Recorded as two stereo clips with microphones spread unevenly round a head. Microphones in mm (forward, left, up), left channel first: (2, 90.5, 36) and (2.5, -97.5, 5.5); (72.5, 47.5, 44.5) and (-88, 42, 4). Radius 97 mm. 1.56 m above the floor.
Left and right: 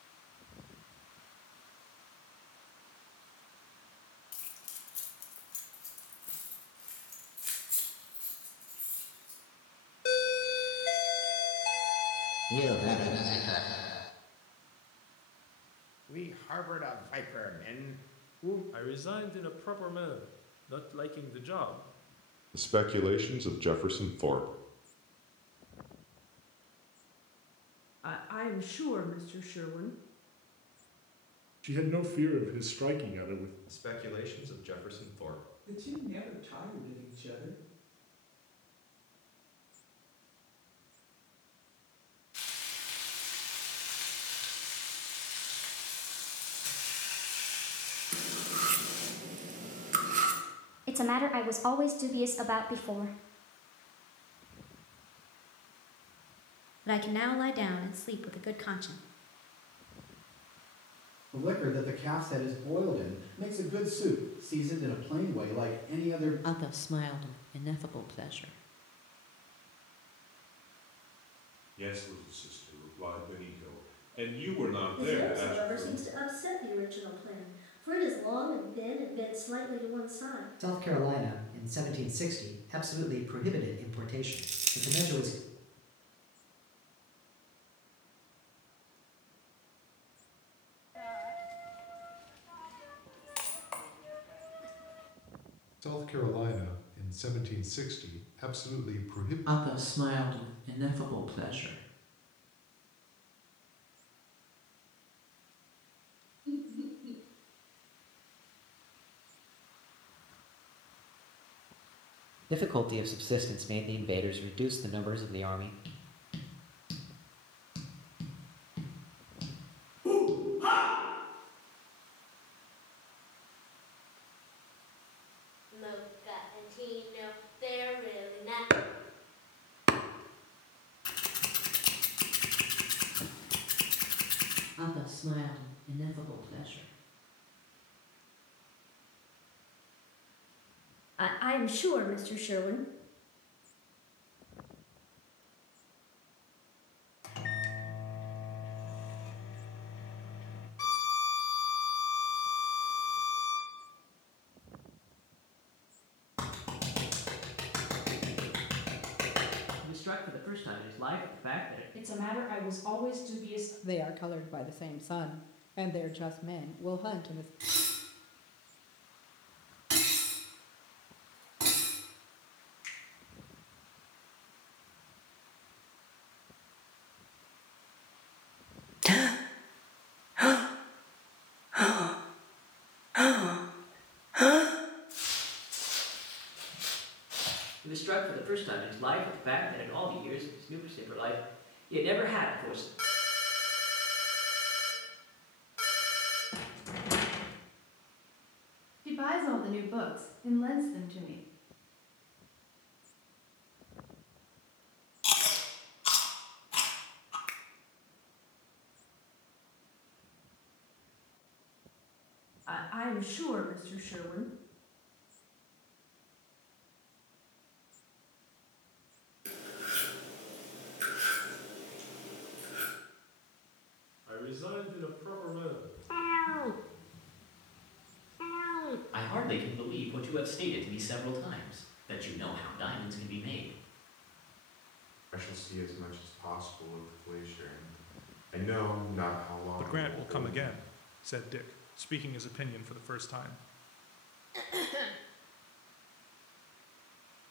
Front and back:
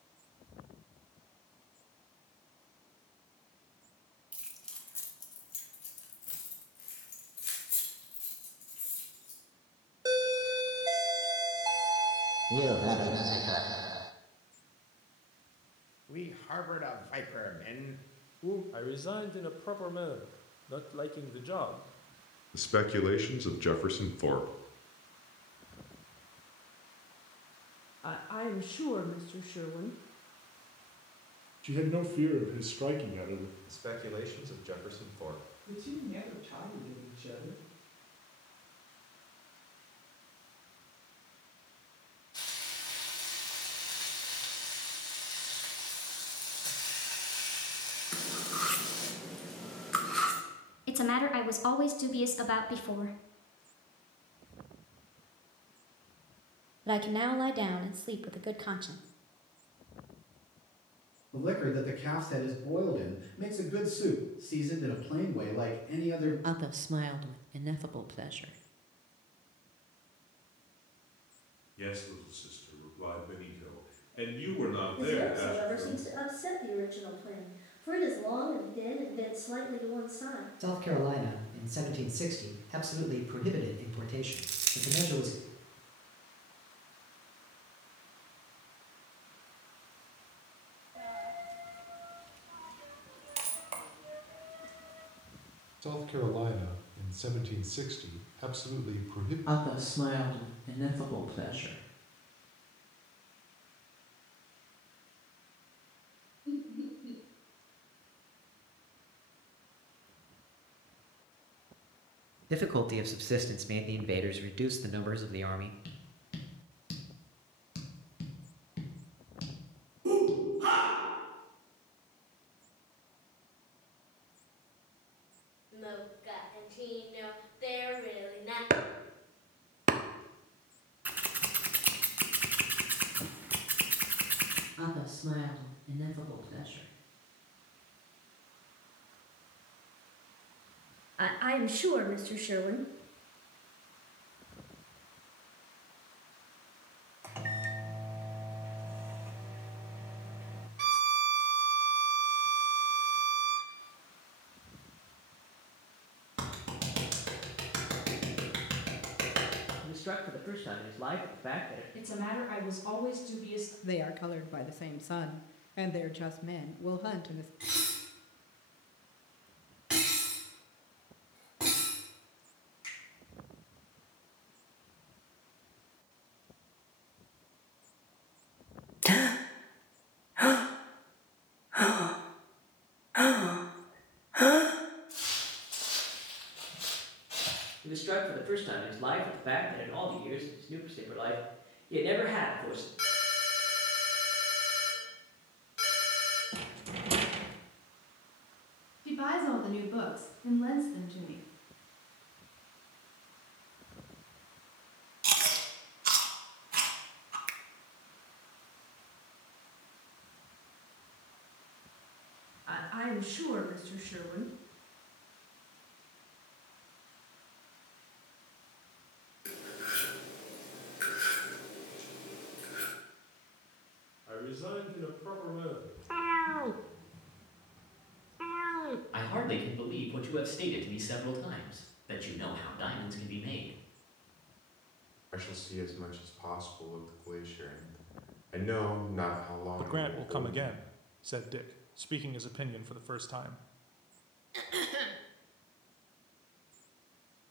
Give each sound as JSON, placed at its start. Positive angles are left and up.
{"t": 4.3, "sound": "keys jangling", "azimuth_deg": 90, "distance_m": 1.1}
{"t": 10.1, "sound": "a doorbell", "azimuth_deg": 130, "distance_m": 0.8}
{"t": 16.1, "sound": "a man speaking", "azimuth_deg": 40, "distance_m": 1.0}
{"t": 18.7, "sound": "a man speaking", "azimuth_deg": 70, "distance_m": 1.0}
{"t": 22.5, "sound": "a man speaking", "azimuth_deg": -30, "distance_m": 0.8}
{"t": 28.0, "sound": "a woman speaking", "azimuth_deg": 60, "distance_m": 0.7}
{"t": 31.6, "sound": "a man speaking", "azimuth_deg": -120, "distance_m": 1.1}
{"t": 33.7, "sound": "a man speaking", "azimuth_deg": 110, "distance_m": 2.0}
{"t": 35.7, "sound": "a woman speaking", "azimuth_deg": -125, "distance_m": 3.5}
{"t": 42.3, "sound": "frying", "azimuth_deg": 70, "distance_m": 2.5}
{"t": 48.1, "sound": "cutlery clinking", "azimuth_deg": -60, "distance_m": 0.8}
{"t": 50.9, "sound": "a woman speaking", "azimuth_deg": -10, "distance_m": 1.1}
{"t": 56.9, "sound": "a woman speaking", "azimuth_deg": 115, "distance_m": 1.1}
{"t": 61.3, "sound": "a man speaking", "azimuth_deg": -30, "distance_m": 3.5}
{"t": 66.4, "sound": "a woman speaking", "azimuth_deg": 135, "distance_m": 0.7}
{"t": 71.8, "sound": "a man speaking", "azimuth_deg": -30, "distance_m": 3.0}
{"t": 75.0, "sound": "a woman speaking", "azimuth_deg": -75, "distance_m": 3.5}
{"t": 80.6, "sound": "a man speaking", "azimuth_deg": -125, "distance_m": 2.5}
{"t": 84.3, "sound": "crushing", "azimuth_deg": -145, "distance_m": 0.8}
{"t": 91.0, "sound": "a dropped coin", "azimuth_deg": 150, "distance_m": 1.0}
{"t": 95.8, "sound": "a man speaking", "azimuth_deg": 130, "distance_m": 1.8}
{"t": 99.5, "sound": "a woman speaking", "azimuth_deg": -70, "distance_m": 1.4}
{"t": 106.5, "sound": "laughter", "azimuth_deg": -90, "distance_m": 6.0}
{"t": 112.5, "sound": "a man speaking", "azimuth_deg": -155, "distance_m": 0.9}
{"t": 115.8, "sound": "tapping", "azimuth_deg": 25, "distance_m": 2.0}
{"t": 120.0, "sound": "a shout", "azimuth_deg": 170, "distance_m": 1.8}
{"t": 125.7, "sound": "singing", "azimuth_deg": 15, "distance_m": 5.5}
{"t": 128.7, "sound": "chopping", "azimuth_deg": -125, "distance_m": 0.7}
{"t": 131.1, "sound": "scissors", "azimuth_deg": 85, "distance_m": 0.7}
{"t": 134.8, "sound": "a woman speaking", "azimuth_deg": -155, "distance_m": 4.0}
{"t": 141.2, "sound": "a woman speaking", "azimuth_deg": 145, "distance_m": 1.3}
{"t": 147.2, "sound": "a microwave", "azimuth_deg": 100, "distance_m": 1.1}
{"t": 150.8, "sound": "a violin", "azimuth_deg": 155, "distance_m": 0.6}
{"t": 156.4, "sound": "a clap", "azimuth_deg": -165, "distance_m": 2.0}
{"t": 159.8, "sound": "a man speaking", "azimuth_deg": -85, "distance_m": 1.1}
{"t": 161.9, "sound": "a woman speaking", "azimuth_deg": -10, "distance_m": 4.0}
{"t": 163.8, "sound": "a woman speaking", "azimuth_deg": 20, "distance_m": 0.6}
{"t": 167.6, "sound": "dishes clattering", "azimuth_deg": -90, "distance_m": 2.5}
{"t": 172.8, "sound": "a finger snap", "azimuth_deg": 65, "distance_m": 4.0}
{"t": 179.0, "sound": "a gasp", "azimuth_deg": 10, "distance_m": 0.6}
{"t": 185.1, "sound": "footsteps", "azimuth_deg": 65, "distance_m": 5.0}
{"t": 187.8, "sound": "a man speaking", "azimuth_deg": -110, "distance_m": 3.5}
{"t": 193.0, "sound": "a ringtone", "azimuth_deg": 10, "distance_m": 4.0}
{"t": 196.5, "sound": "a rattle", "azimuth_deg": 130, "distance_m": 0.7}
{"t": 199.1, "sound": "a woman speaking", "azimuth_deg": -10, "distance_m": 2.5}
{"t": 205.2, "sound": "chewing", "azimuth_deg": 150, "distance_m": 1.5}
{"t": 207.5, "sound": "a finger snap", "azimuth_deg": 165, "distance_m": 0.7}
{"t": 212.7, "sound": "a woman speaking", "azimuth_deg": 170, "distance_m": 2.0}
{"t": 219.4, "sound": "cutlery clinking", "azimuth_deg": -35, "distance_m": 2.5}
{"t": 224.3, "sound": "a man speaking", "azimuth_deg": -75, "distance_m": 3.5}
{"t": 226.0, "sound": "a cat meowing", "azimuth_deg": 75, "distance_m": 0.8}
{"t": 229.1, "sound": "a man speaking", "azimuth_deg": 35, "distance_m": 3.0}
{"t": 235.3, "sound": "a man speaking", "azimuth_deg": 70, "distance_m": 5.0}
{"t": 239.8, "sound": "a man speaking", "azimuth_deg": 115, "distance_m": 0.7}
{"t": 244.5, "sound": "throat clearing", "azimuth_deg": -170, "distance_m": 0.9}